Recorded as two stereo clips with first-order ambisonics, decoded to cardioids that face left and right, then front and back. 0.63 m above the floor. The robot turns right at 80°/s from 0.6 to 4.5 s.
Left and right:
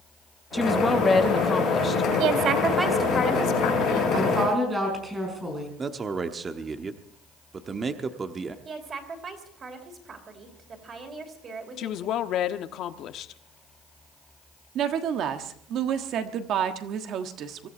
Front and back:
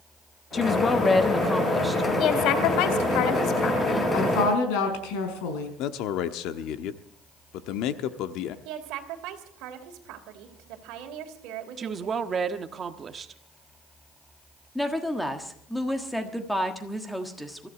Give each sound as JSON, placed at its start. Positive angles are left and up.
{"t": 0.5, "sound": "a woman speaking", "azimuth_deg": 5, "distance_m": 0.9}
{"t": 2.2, "sound": "a woman speaking", "azimuth_deg": -55, "distance_m": 3.0}
{"t": 4.1, "sound": "a woman speaking", "azimuth_deg": -40, "distance_m": 5.0}
{"t": 5.8, "sound": "a man speaking", "azimuth_deg": -20, "distance_m": 1.0}
{"t": 8.7, "sound": "a woman speaking", "azimuth_deg": -155, "distance_m": 3.0}
{"t": 11.8, "sound": "a woman speaking", "azimuth_deg": 120, "distance_m": 1.0}
{"t": 14.8, "sound": "a woman speaking", "azimuth_deg": -90, "distance_m": 1.4}